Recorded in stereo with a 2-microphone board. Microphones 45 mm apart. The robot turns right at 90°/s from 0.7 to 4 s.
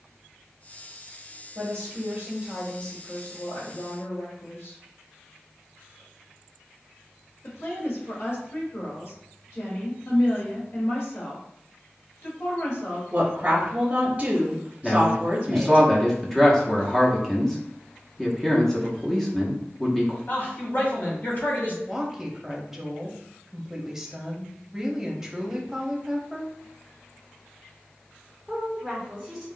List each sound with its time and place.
1.6 s a woman speaking: 115° right, 1.7 m; by 4.8 s 105° left, 1.7 m
7.4 s a woman speaking: 60° left (ahead or behind), 2 m
13.1 s a woman speaking: 30° right (ahead or behind), 0.8 m
14.8 s a man speaking: 10° left (ahead or behind), 1.0 m
20.3 s a man speaking: 45° left (ahead or behind), 1.6 m
21.9 s a woman speaking: 10° right (ahead or behind), 0.7 m
28.5 s a woman speaking: 5° left (ahead or behind), 1.7 m